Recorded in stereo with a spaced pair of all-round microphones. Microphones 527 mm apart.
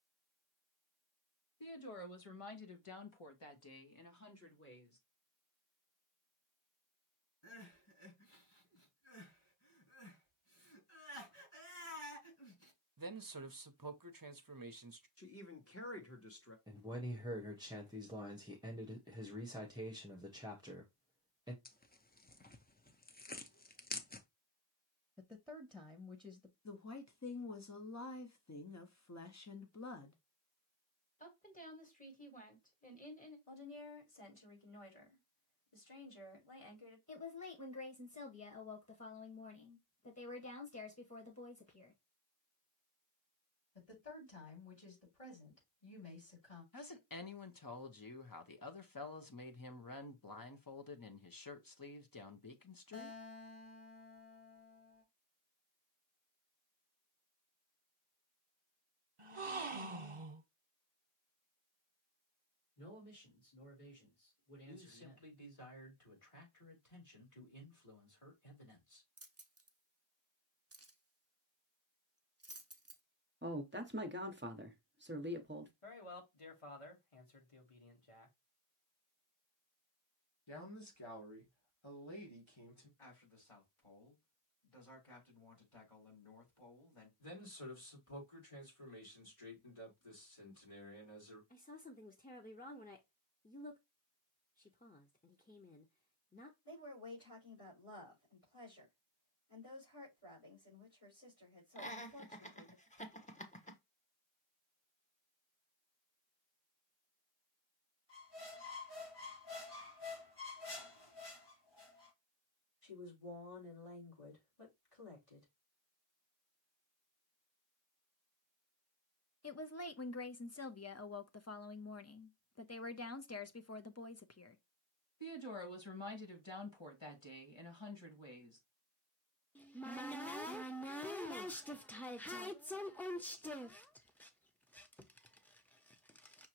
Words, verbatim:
Theodora was reminded of Downport that day in a hundred ways. Then sort of sepulchral transformations. She even carried her distress. And when he heard her chant these lines, he ended his recitation of the chapter. And But the third time, which is the... The white thing was a live thing of flesh and blood. Up and down the street he went, and in and... Laudonnière sent to reconnoiter. The stranger lay anchored at... It was late when Grace and Sylvia awoke the following morning, but they were downstairs before the boys appeared. But the third time, which is the present, you may succumb. Hasn't anyone told you how the other fellows made him run blindfolded in his shirt sleeves down Beacon Street? No omissions nor evasions would answer. You simply Ned. desired to attract her attention to influence her evidence. Oh, that's my godfather, Sir Leopold. Very well, dear father, answered the obedient Jack. Down this gallery, a lady came to... After the South Pole, does our captain want to tackle the North Pole, then? Then sort of sepulchral transformation straightened up this centenarian as a... I saw something was terribly wrong when I... You look... She paused, and he came in. Not... They were away talking about love and pleasure, and those heart-throbbings in which her sister had so unfortunately... She was wan and languid, but collected. It was late when Grace and Sylvia awoke the following morning, but they were downstairs before the boys appeared. Theodora was reminded of Downport that day in a hundred ways. Mana, Stifthalter, Heizung und Stift.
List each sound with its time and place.
1.6 s a woman speaking: 85° left, 1.5 m; by 5.0 s 15° left (ahead or behind), 1.6 m
7.4 s crying: 60° left (ahead or behind), 5 m
13.0 s a man speaking: 40° right (ahead or behind), 0.6 m
15.2 s a man speaking: 25° left (ahead or behind), 1.3 m
16.7 s a man speaking: 10° right (ahead or behind), 0.9 m
21.6 s tearing paper: 20° left (ahead or behind), 0.5 m
25.2 s a woman speaking: centre (ahead or behind), 0.7 m
26.6 s a woman speaking: 30° left (ahead or behind), 0.7 m
31.2 s a woman speaking: 15° left (ahead or behind), 1.6 m
33.5 s a woman speaking: 70° left (ahead or behind), 1.8 m
37.1 s a woman speaking: 30° left (ahead or behind), 1.2 m
43.8 s a woman speaking: 90° left, 3.5 m
46.7 s a woman speaking: 40° left (ahead or behind), 0.8 m
52.9 s a guitar: 75° left (ahead or behind), 2.5 m
59.2 s a gasp: 65° right (ahead or behind), 0.9 m
62.8 s a man speaking: 85° left, 3 m
64.7 s a man speaking: 75° left (ahead or behind), 3 m
69.2 s keys jangling: 25° right (ahead or behind), 0.7 m
73.4 s a man speaking: 20° right (ahead or behind), 0.7 m
75.8 s a man speaking: 70° left (ahead or behind), 1.5 m
80.5 s a man speaking: 55° left (ahead or behind), 3 m
83.0 s a man speaking: 70° left (ahead or behind), 4 m
87.2 s a man speaking: 85° left, 4.5 m
91.5 s a woman speaking: 15° left (ahead or behind), 0.6 m
96.7 s a woman speaking: 85° left, 4 m
101.8 s laughter: 15° left (ahead or behind), 1.0 m
108.1 s a squeak: 50° left (ahead or behind), 2.5 m
112.8 s a woman speaking: 75° left (ahead or behind), 3.5 m
119.4 s a woman speaking: 30° left (ahead or behind), 0.5 m
125.2 s a woman speaking: 55° left (ahead or behind), 1.9 m
129.6 s a cupboard door: 5° left (ahead or behind), 0.5 m